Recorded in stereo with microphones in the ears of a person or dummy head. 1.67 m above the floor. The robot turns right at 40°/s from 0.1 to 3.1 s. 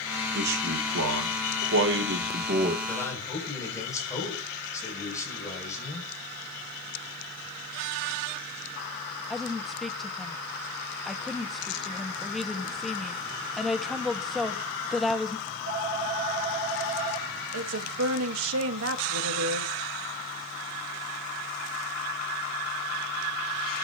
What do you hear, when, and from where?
0.3 s a man speaking: 130° right, 1.7 m; by 2.8 s 30° right, 1.7 m
2.9 s a man speaking: 10° left (ahead or behind), 7.5 m; by 6.1 s 20° left (ahead or behind), 7.5 m
9.3 s a woman speaking: centre (ahead or behind), 1.8 m
15.5 s a phone ringing: 50° right (ahead or behind), 4 m
17.5 s a woman speaking: 75° right (ahead or behind), 1.6 m